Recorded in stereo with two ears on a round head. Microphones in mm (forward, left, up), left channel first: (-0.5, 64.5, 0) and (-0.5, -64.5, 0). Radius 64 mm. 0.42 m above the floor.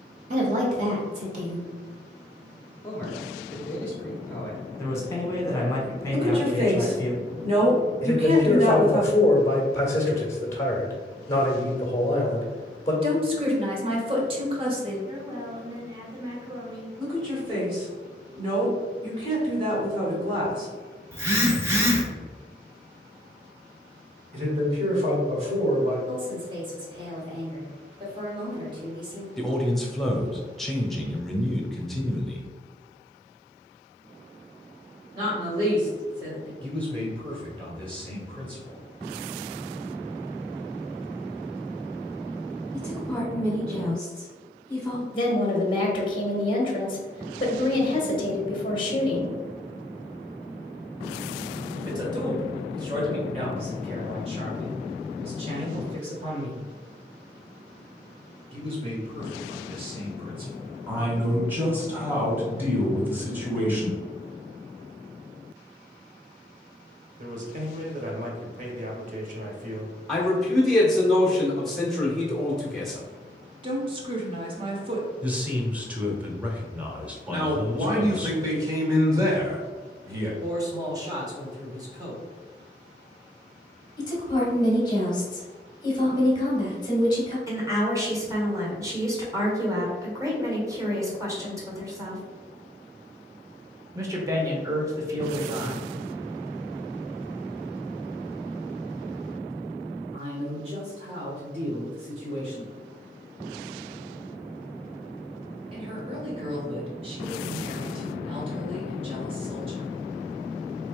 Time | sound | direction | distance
0.3 | a woman speaking | 55° right (ahead or behind) | 1.5 m
2.8 | a man speaking | 10° left (ahead or behind) | 1.1 m
4.8 | a man speaking | 20° left (ahead or behind) | 1.2 m
6.1 | a woman speaking | 40° right (ahead or behind) | 1.6 m
8.0 | a man speaking | 20° left (ahead or behind) | 1.4 m
13.0 | a woman speaking | 40° right (ahead or behind) | 1.2 m
15.1 | a woman speaking | 25° right (ahead or behind) | 0.8 m
17.0 | a woman speaking | 35° right (ahead or behind) | 1.7 m
21.1 | a phone buzzing | 20° right (ahead or behind) | 1.0 m
24.3 | a man speaking | 45° right (ahead or behind) | 2.0 m
26.1 | a woman speaking | 35° right (ahead or behind) | 1.7 m
29.4 | a man speaking | centre (ahead or behind) | 0.9 m
35.1 | a woman speaking | 30° right (ahead or behind) | 1.4 m
36.6 | a man speaking | 35° right (ahead or behind) | 1.9 m
42.7 | a woman speaking | 10° left (ahead or behind) | 1.0 m
45.1 | a woman speaking | 35° left (ahead or behind) | 1.0 m
51.8 | a man speaking | 30° right (ahead or behind) | 1.6 m
53.3 | a man speaking | 45° right (ahead or behind) | 1.9 m
58.5 | a man speaking | 40° right (ahead or behind) | 1.7 m
60.9 | a man speaking | 15° right (ahead or behind) | 1.6 m
67.2 | a man speaking | 55° right (ahead or behind) | 1.3 m
70.1 | a man speaking | centre (ahead or behind) | 1.5 m
73.6 | a woman speaking | 35° right (ahead or behind) | 1.1 m
75.2 | a man speaking | 10° right (ahead or behind) | 1.0 m
77.3 | a man speaking | 25° right (ahead or behind) | 1.3 m
80.4 | a man speaking | 25° right (ahead or behind) | 1.3 m
84.0 | a woman speaking | 30° left (ahead or behind) | 1.4 m
87.5 | a woman speaking | 20° right (ahead or behind) | 1.4 m
94.0 | a man speaking | 20° right (ahead or behind) | 0.9 m
100.1 | a man speaking | 45° right (ahead or behind) | 1.6 m
105.7 | a woman speaking | 40° right (ahead or behind) | 1.7 m